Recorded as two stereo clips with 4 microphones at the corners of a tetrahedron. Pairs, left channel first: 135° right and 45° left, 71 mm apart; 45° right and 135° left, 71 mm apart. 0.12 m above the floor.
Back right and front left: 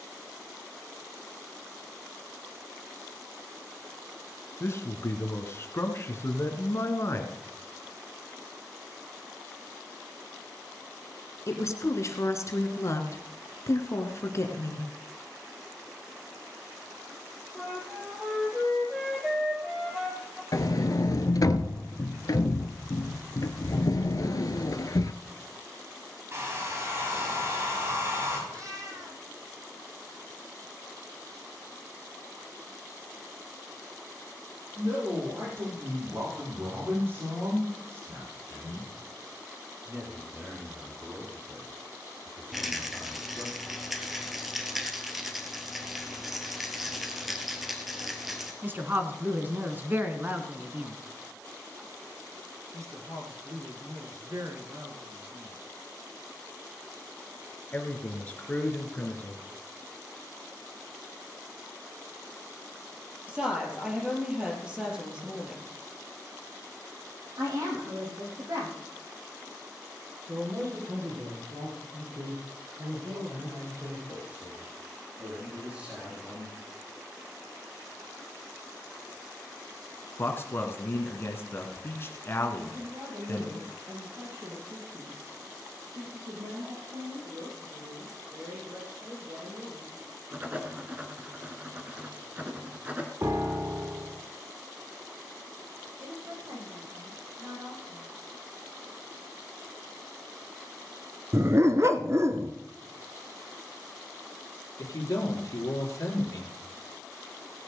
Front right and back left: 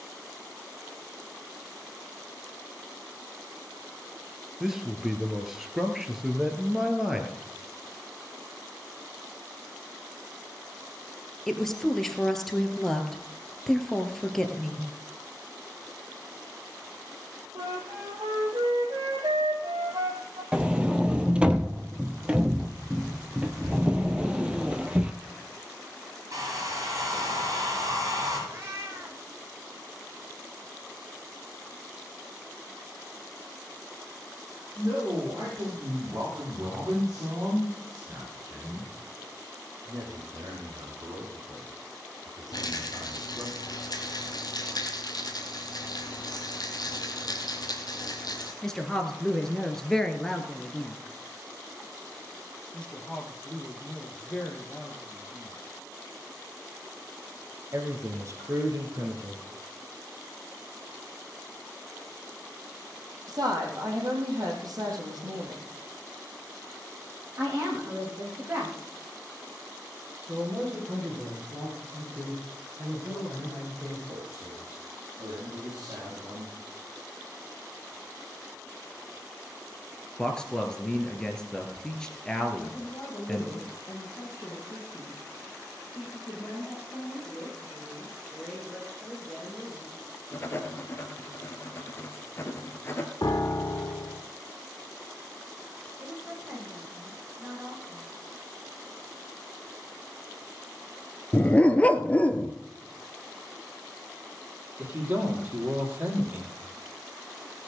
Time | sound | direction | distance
4.6 | a man speaking | 145° right | 1.4 m
11.5 | a woman speaking | 130° right | 1.5 m
17.6 | a flute | 125° left | 1.7 m
20.5 | a sliding door | 150° right | 0.7 m
26.3 | a hair dryer | 95° left | 6 m
28.5 | a cat meowing | 80° left | 1.8 m
34.8 | a man speaking | 90° left | 6 m
39.9 | a man speaking | 110° left | 4 m
42.5 | a rattle | 40° right | 1.5 m
48.6 | a woman speaking | 30° left | 1.3 m
52.7 | a woman speaking | 30° left | 1.9 m
57.7 | a man speaking | 165° left | 2.5 m
63.3 | a woman speaking | 120° left | 3.5 m
67.4 | a woman speaking | 75° left | 5.5 m
70.3 | a man speaking | 85° left | 5.5 m
74.1 | a man speaking | 105° left | 4 m
80.2 | a man speaking | 115° right | 1.6 m
82.6 | a woman speaking | 30° left | 4 m
87.2 | a woman speaking | 55° left | 6.5 m
90.3 | writing | 10° right | 1.5 m
93.2 | a piano | 10° right | 0.7 m
96.0 | a woman speaking | 75° left | 9.5 m
101.3 | a dog barking | 20° left | 0.7 m
104.8 | a man speaking | 170° right | 3.5 m